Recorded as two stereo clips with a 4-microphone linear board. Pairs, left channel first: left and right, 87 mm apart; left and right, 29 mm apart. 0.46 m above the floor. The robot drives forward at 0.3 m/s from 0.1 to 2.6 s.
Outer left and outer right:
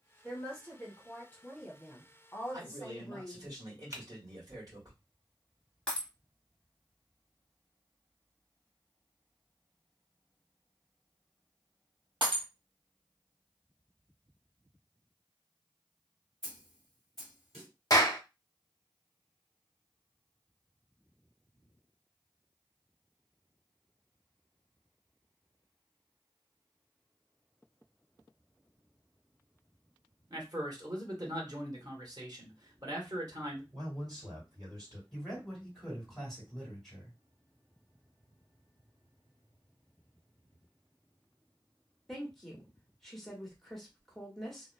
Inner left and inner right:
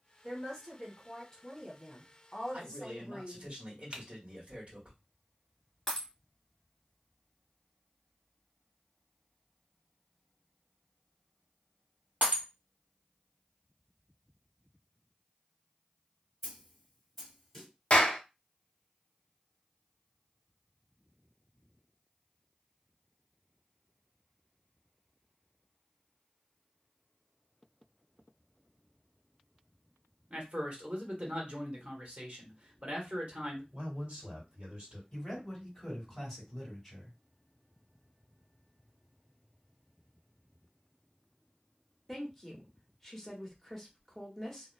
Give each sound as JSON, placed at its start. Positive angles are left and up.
{"t": 0.2, "sound": "a woman speaking", "side_deg": 15, "distance_m": 1.2}
{"t": 2.5, "sound": "a man speaking", "side_deg": -45, "distance_m": 1.5}
{"t": 3.9, "sound": "typing on a keyboard", "side_deg": -30, "distance_m": 0.6}
{"t": 5.9, "sound": "breaking glass", "side_deg": 10, "distance_m": 1.3}
{"t": 12.2, "sound": "breaking glass", "side_deg": -75, "distance_m": 1.6}
{"t": 16.4, "sound": "a snare drum", "side_deg": 5, "distance_m": 1.8}
{"t": 17.9, "sound": "a clap", "side_deg": 40, "distance_m": 0.9}
{"t": 30.3, "sound": "a man speaking", "side_deg": -50, "distance_m": 1.0}
{"t": 33.7, "sound": "a man speaking", "side_deg": -50, "distance_m": 2.0}
{"t": 35.1, "sound": "a man speaking", "side_deg": 5, "distance_m": 1.7}
{"t": 42.1, "sound": "a woman speaking", "side_deg": 5, "distance_m": 1.0}